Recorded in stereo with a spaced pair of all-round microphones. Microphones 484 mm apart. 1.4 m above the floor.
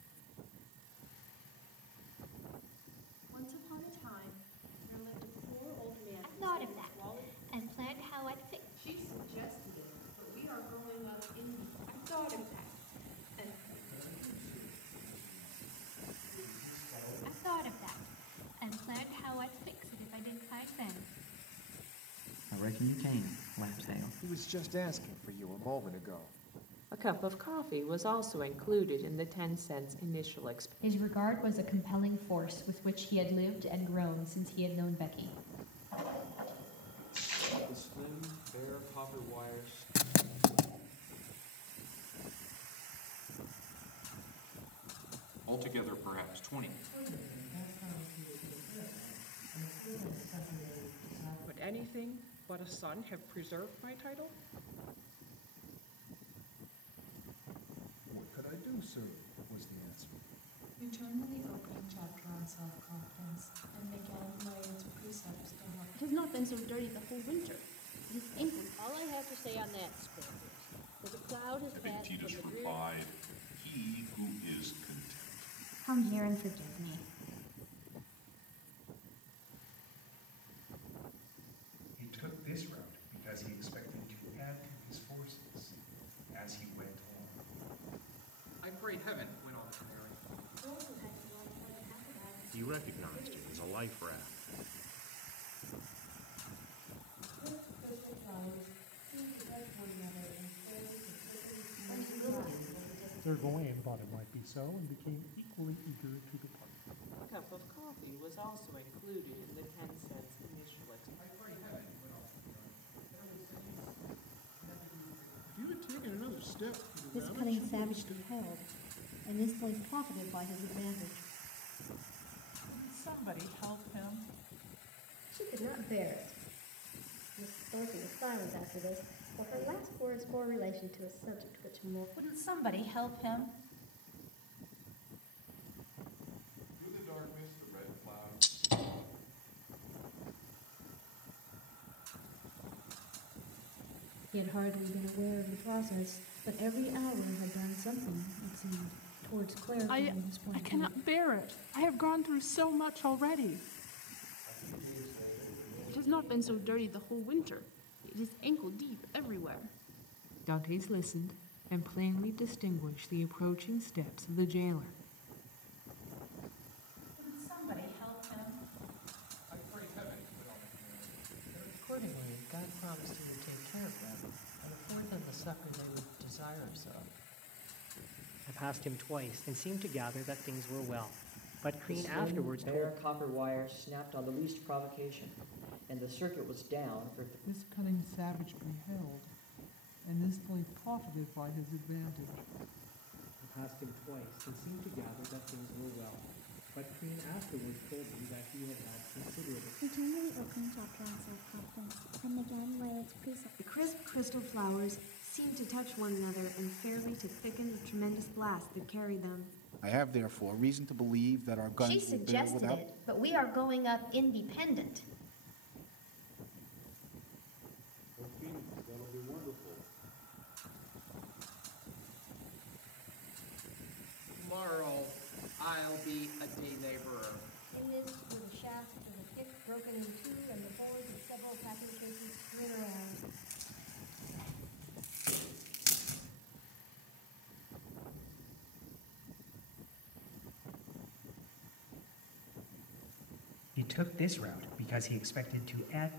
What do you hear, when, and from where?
3.3 s a woman speaking: 40° left (ahead or behind), 4 m; by 7.2 s centre (ahead or behind), 4.5 m
6.2 s a woman speaking: 15° right (ahead or behind), 2.0 m
8.8 s a woman speaking: 35° left (ahead or behind), 8 m
11.9 s a woman speaking: 20° left (ahead or behind), 5 m
13.7 s a man speaking: 75° left (ahead or behind), 6 m
17.2 s a woman speaking: 45° left (ahead or behind), 1.7 m
22.5 s a man speaking: 55° left (ahead or behind), 1.1 m
24.2 s a man speaking: 5° left (ahead or behind), 1.0 m
26.9 s a woman speaking: 10° right (ahead or behind), 1.2 m
30.8 s a woman speaking: 55° left (ahead or behind), 1.2 m
35.9 s a splash: 50° left (ahead or behind), 9.5 m
37.7 s a man speaking: 15° left (ahead or behind), 4 m
40.0 s writing: 60° left (ahead or behind), 0.6 m
45.5 s a man speaking: 40° left (ahead or behind), 2.5 m
46.8 s a woman speaking: 60° left (ahead or behind), 7.5 m
51.5 s a woman speaking: 25° right (ahead or behind), 1.0 m
58.1 s a man speaking: 70° left (ahead or behind), 1.3 m
60.8 s a woman speaking: centre (ahead or behind), 7 m
66.0 s a woman speaking: 25° left (ahead or behind), 2 m
68.8 s a woman speaking: 10° right (ahead or behind), 1.2 m
71.7 s a man speaking: 60° left (ahead or behind), 2.5 m
75.8 s a woman speaking: 20° right (ahead or behind), 2.0 m
82.0 s a man speaking: 90° left, 7.5 m
88.6 s a man speaking: 30° left (ahead or behind), 3 m
90.6 s a woman speaking: 5° right (ahead or behind), 6 m
92.5 s a man speaking: 35° right (ahead or behind), 0.8 m
97.2 s a woman speaking: 70° left (ahead or behind), 7.5 m
101.9 s a woman speaking: 65° left (ahead or behind), 5.5 m
103.2 s a man speaking: 75° left (ahead or behind), 0.9 m
107.2 s a woman speaking: 10° left (ahead or behind), 2.5 m
111.2 s a man speaking: 10° left (ahead or behind), 8 m
115.5 s a man speaking: 25° left (ahead or behind), 2 m
117.1 s a woman speaking: 15° left (ahead or behind), 1.8 m
122.7 s a woman speaking: 60° left (ahead or behind), 1.5 m
125.3 s a woman speaking: 15° right (ahead or behind), 1.7 m
132.2 s a woman speaking: 65° left (ahead or behind), 1.8 m
136.8 s a man speaking: 90° left, 5 m
138.4 s a gunshot: 50° left (ahead or behind), 1.1 m
144.3 s a woman speaking: 20° right (ahead or behind), 1.3 m
149.9 s a woman speaking: 45° left (ahead or behind), 0.5 m
154.5 s a man speaking: 85° left, 5.5 m
155.9 s a woman speaking: 35° left (ahead or behind), 0.7 m
160.5 s a woman speaking: 40° left (ahead or behind), 0.6 m
167.2 s a woman speaking: 60° left (ahead or behind), 8 m
169.5 s a man speaking: 75° left (ahead or behind), 7 m
171.7 s a woman speaking: 80° left, 1.8 m
178.5 s a man speaking: centre (ahead or behind), 0.8 m
181.9 s a man speaking: 15° right (ahead or behind), 1.5 m
187.5 s a woman speaking: 45° left (ahead or behind), 0.8 m
193.4 s a man speaking: 15° left (ahead or behind), 1.5 m
199.8 s a woman speaking: 20° right (ahead or behind), 0.7 m
203.6 s a woman speaking: 35° left (ahead or behind), 1.2 m
209.8 s a man speaking: 75° right (ahead or behind), 0.5 m
211.8 s a woman speaking: 60° left (ahead or behind), 1.7 m
218.2 s a man speaking: 15° right (ahead or behind), 4 m
224.4 s a woman speaking: 30° left (ahead or behind), 2 m
227.7 s a woman speaking: 60° left (ahead or behind), 1.3 m
233.5 s tearing paper: 85° left, 6.5 m
238.1 s an explosion: 45° left (ahead or behind), 3.5 m
243.8 s a man speaking: 75° left (ahead or behind), 1.2 m